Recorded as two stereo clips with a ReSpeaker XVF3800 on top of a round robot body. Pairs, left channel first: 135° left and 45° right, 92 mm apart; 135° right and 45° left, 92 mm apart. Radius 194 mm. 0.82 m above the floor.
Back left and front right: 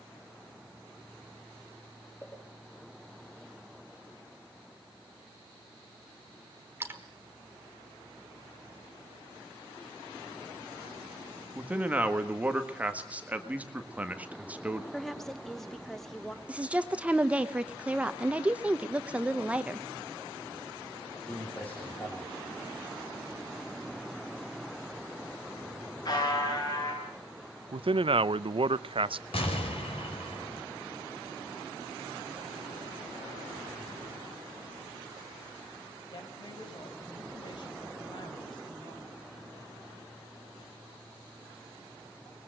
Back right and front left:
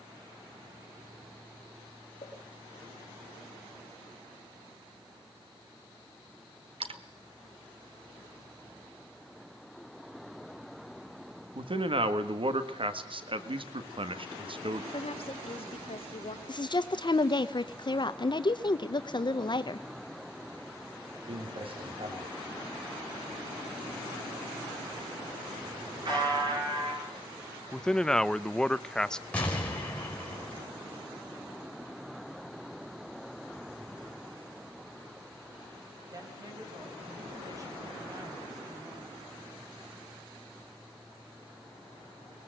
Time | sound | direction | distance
2.2 | a pop | 150° right | 3.5 m
6.8 | a splash | 25° left | 1.1 m
11.6 | a man speaking | 30° left | 1.8 m
14.9 | a woman speaking | 140° right | 2 m
16.5 | a woman speaking | 120° right | 1.2 m
21.3 | a man speaking | 60° left | 3 m
26.1 | a buzzer | 90° left | 8.5 m
27.7 | a man speaking | 55° right | 0.8 m
29.3 | an explosion | 150° left | 5 m
36.1 | a woman speaking | 95° left | 6 m